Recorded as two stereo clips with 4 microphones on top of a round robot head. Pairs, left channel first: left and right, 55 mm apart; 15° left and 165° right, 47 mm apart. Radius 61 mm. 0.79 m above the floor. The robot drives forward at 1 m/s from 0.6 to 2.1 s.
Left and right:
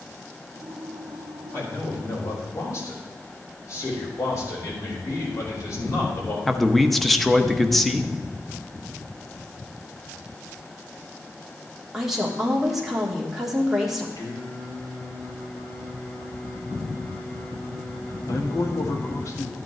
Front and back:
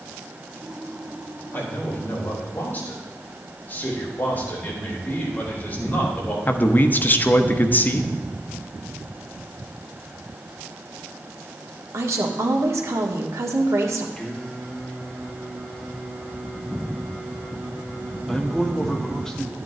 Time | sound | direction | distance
1.5 | a man speaking | 60° left | 4.5 m
6.5 | a man speaking | 5° left | 1.0 m
11.9 | a woman speaking | 175° right | 1.7 m
14.2 | singing | 95° left | 2.5 m
18.3 | a man speaking | 95° left | 1.6 m